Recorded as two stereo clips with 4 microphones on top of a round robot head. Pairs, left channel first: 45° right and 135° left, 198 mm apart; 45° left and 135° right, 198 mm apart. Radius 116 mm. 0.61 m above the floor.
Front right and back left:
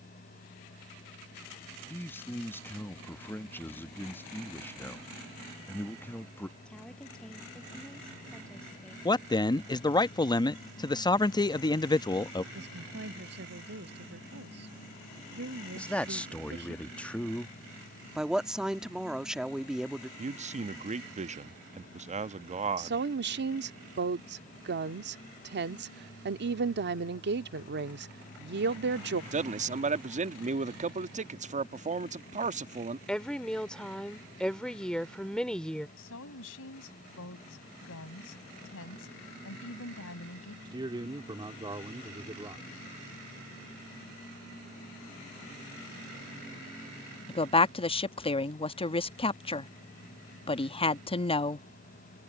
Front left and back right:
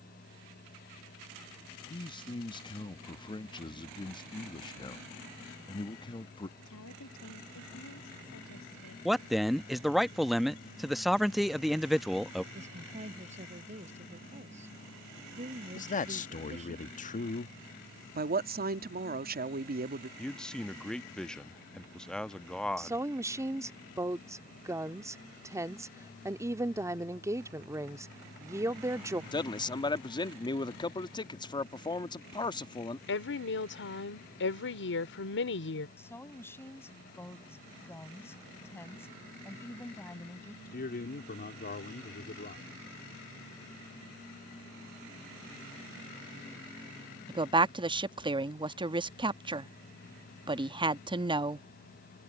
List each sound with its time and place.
1.9 s a man speaking: 20° left
6.6 s a woman speaking: 40° left
9.1 s a man speaking: 50° right
12.5 s a woman speaking: 170° left
15.8 s a man speaking: 35° left
18.1 s a woman speaking: 135° right
20.2 s a man speaking: 130° left
22.8 s a woman speaking: 150° left
29.3 s a man speaking: 105° left
33.1 s a woman speaking: 40° left
36.0 s a woman speaking: 35° right
40.6 s a man speaking: 70° left
47.3 s a woman speaking: 85° right